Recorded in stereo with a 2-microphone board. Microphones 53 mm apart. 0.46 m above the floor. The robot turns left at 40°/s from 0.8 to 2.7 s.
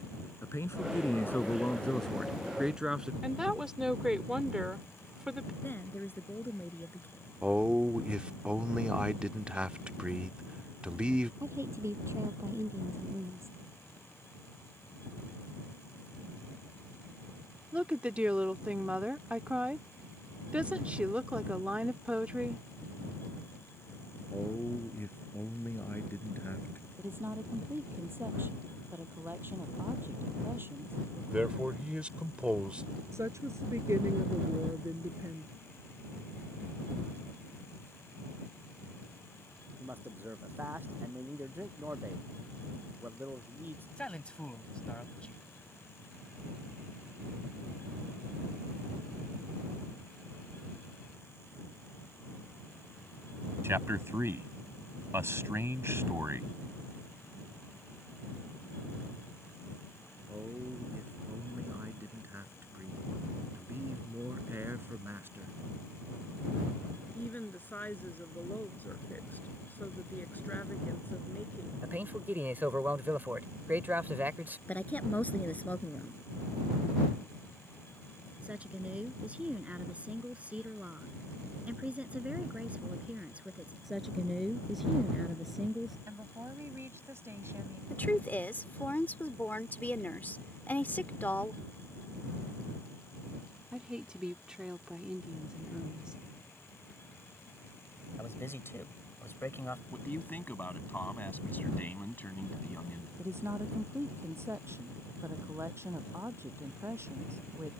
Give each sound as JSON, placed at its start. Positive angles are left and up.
{"t": 0.4, "sound": "a man speaking", "azimuth_deg": 65}
{"t": 3.2, "sound": "a woman speaking", "side_deg": -15}
{"t": 5.6, "sound": "a woman speaking", "side_deg": 45}
{"t": 7.4, "sound": "a man speaking", "side_deg": -20}
{"t": 11.4, "sound": "a woman speaking", "side_deg": -65}
{"t": 17.7, "sound": "a woman speaking", "side_deg": -25}
{"t": 24.3, "sound": "a man speaking", "side_deg": 45}
{"t": 27.0, "sound": "a woman speaking", "side_deg": -45}
{"t": 31.3, "sound": "a man speaking", "side_deg": -20}
{"t": 33.1, "sound": "a woman speaking", "side_deg": -65}
{"t": 39.8, "sound": "a man speaking", "side_deg": -40}
{"t": 44.0, "sound": "a man speaking", "side_deg": 25}
{"t": 53.6, "sound": "a man speaking", "side_deg": -55}
{"t": 60.3, "sound": "a man speaking", "side_deg": -45}
{"t": 67.1, "sound": "a woman speaking", "side_deg": 35}
{"t": 71.8, "sound": "a man speaking", "side_deg": -35}
{"t": 74.7, "sound": "a woman speaking", "side_deg": 30}
{"t": 78.4, "sound": "a woman speaking", "side_deg": -25}
{"t": 83.8, "sound": "a woman speaking", "side_deg": -5}
{"t": 86.1, "sound": "a woman speaking", "side_deg": -55}
{"t": 87.9, "sound": "a woman speaking", "side_deg": 35}
{"t": 93.7, "sound": "a woman speaking", "side_deg": -20}
{"t": 98.2, "sound": "a man speaking", "side_deg": 55}
{"t": 99.9, "sound": "a man speaking", "side_deg": 40}
{"t": 103.2, "sound": "a woman speaking", "side_deg": -60}